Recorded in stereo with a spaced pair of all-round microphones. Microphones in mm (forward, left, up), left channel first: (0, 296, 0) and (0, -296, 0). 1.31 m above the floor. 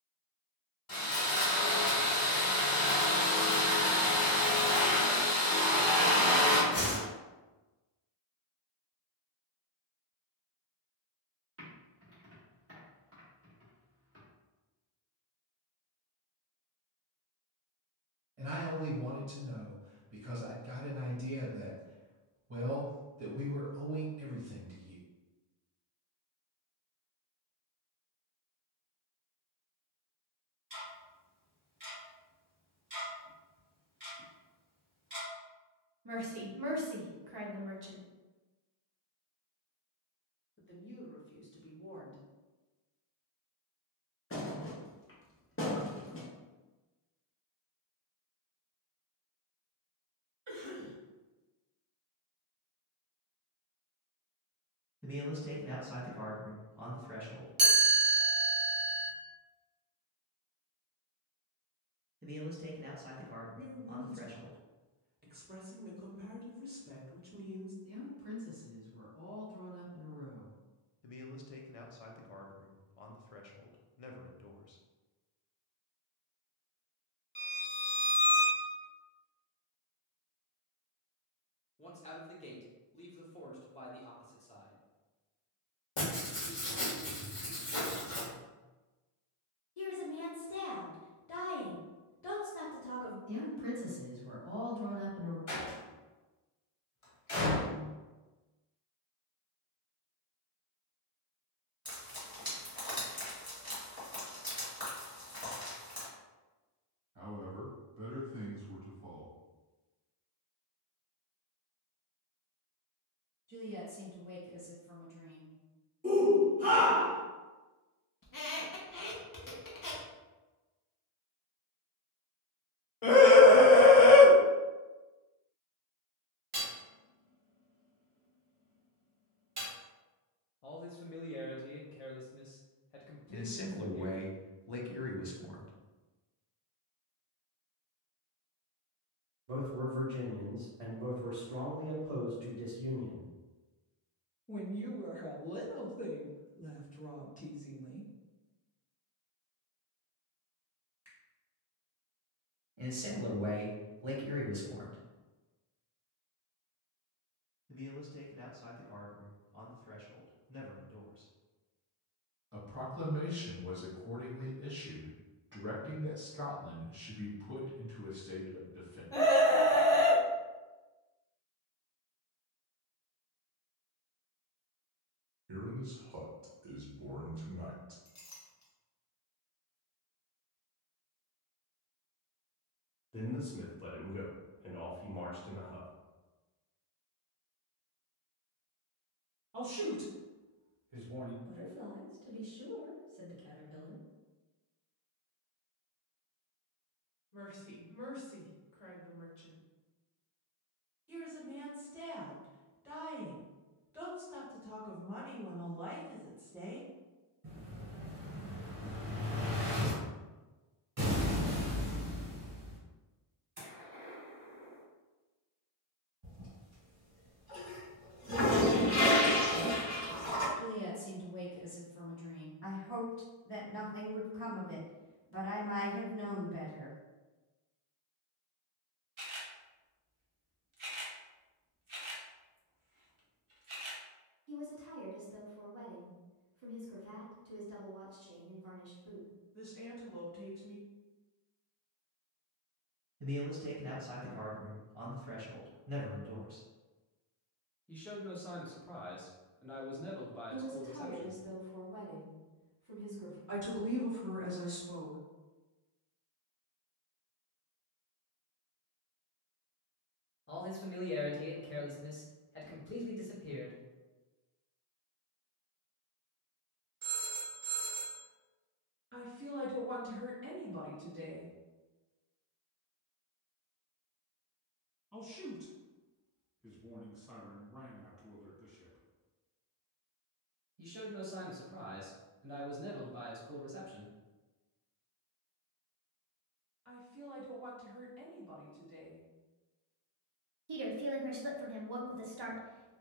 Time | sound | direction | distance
0.9 | sawing | 45° left (ahead or behind) | 1.3 m
6.7 | a whoosh | 25° left (ahead or behind) | 0.9 m
11.6 | typing on a keyboard | 25° right (ahead or behind) | 1.0 m
18.4 | a man speaking | 70° right (ahead or behind) | 1.1 m
30.7 | ticking | 35° right (ahead or behind) | 1.1 m
36.0 | a woman speaking | 45° right (ahead or behind) | 0.6 m
40.6 | a woman speaking | 20° left (ahead or behind) | 0.6 m
44.3 | a thud | 25° left (ahead or behind) | 0.6 m
50.5 | a cough | 55° right (ahead or behind) | 0.9 m
55.0 | a man speaking | 5° right (ahead or behind) | 1.3 m
57.6 | a chime | 70° right (ahead or behind) | 1.1 m
62.2 | a man speaking | 20° right (ahead or behind) | 0.5 m
63.6 | a woman speaking | 15° right (ahead or behind) | 0.6 m
67.8 | a woman speaking | 15° left (ahead or behind) | 1.0 m
71.0 | a man speaking | 70° left (ahead or behind) | 0.6 m
77.3 | a violin | 15° left (ahead or behind) | 0.5 m
81.8 | a man speaking | 10° left (ahead or behind) | 0.6 m
86.0 | writing | 60° left (ahead or behind) | 1.0 m
89.8 | a woman speaking | 85° left | 0.7 m
93.3 | a woman speaking | 45° right (ahead or behind) | 0.9 m
95.5 | a door slam | 70° left (ahead or behind) | 1.0 m
101.8 | frying | 10° right (ahead or behind) | 1.2 m
107.2 | a man speaking | 75° right (ahead or behind) | 1.2 m
113.5 | a woman speaking | 5° left (ahead or behind) | 1.2 m
116.0 | a shout | 15° right (ahead or behind) | 0.8 m
118.2 | a squeak | 35° left (ahead or behind) | 0.6 m
123.0 | a scream | 80° left | 0.9 m
126.5 | hammering | 60° right (ahead or behind) | 0.8 m
130.6 | a man speaking | 80° left | 0.5 m
133.3 | a man speaking | 50° left (ahead or behind) | 0.5 m
139.5 | a man speaking | 75° right (ahead or behind) | 0.7 m
144.5 | a woman speaking | 15° left (ahead or behind) | 0.5 m
151.1 | a finger snap | 5° right (ahead or behind) | 1.3 m
152.8 | a man speaking | 50° right (ahead or behind) | 0.8 m
157.7 | a man speaking | 10° right (ahead or behind) | 1.2 m
162.5 | a man speaking | 10° right (ahead or behind) | 1.2 m
169.1 | a scream | 5° left (ahead or behind) | 0.7 m
175.5 | a man speaking | 45° right (ahead or behind) | 0.6 m
178.1 | a clink | 30° left (ahead or behind) | 0.7 m
183.1 | a man speaking | 10° left (ahead or behind) | 0.8 m
189.5 | a man speaking | 50° right (ahead or behind) | 0.7 m
191.4 | a woman speaking | 50° right (ahead or behind) | 0.8 m
197.3 | a woman speaking | 80° left | 0.9 m
201.1 | a woman speaking | 5° right (ahead or behind) | 1.0 m
207.4 | an explosion | 70° right (ahead or behind) | 1.2 m
213.6 | a gunshot | 50° right (ahead or behind) | 1.3 m
216.2 | a toilet flushing | 50° right (ahead or behind) | 1.5 m
220.6 | a woman speaking | 50° left (ahead or behind) | 0.6 m
222.6 | a woman speaking | 10° left (ahead or behind) | 1.1 m
229.2 | a camera shutter | 55° right (ahead or behind) | 0.6 m
234.5 | a woman speaking | 25° right (ahead or behind) | 1.0 m
239.5 | a woman speaking | 5° right (ahead or behind) | 1.2 m
243.2 | a man speaking | 65° right (ahead or behind) | 1.2 m
247.9 | a man speaking | 5° left (ahead or behind) | 0.6 m
250.5 | a woman speaking | 20° right (ahead or behind) | 1.1 m
253.5 | a woman speaking | 25° right (ahead or behind) | 1.0 m
260.5 | a man speaking | 20° left (ahead or behind) | 0.8 m
267.0 | a phone ringing | 60° right (ahead or behind) | 0.9 m
269.1 | a woman speaking | 20° right (ahead or behind) | 0.6 m
275.1 | a man speaking | centre (ahead or behind) | 1.4 m
280.8 | a man speaking | 80° right | 1.1 m
286.9 | a woman speaking | centre (ahead or behind) | 1.1 m
290.7 | a woman speaking | 45° right (ahead or behind) | 0.5 m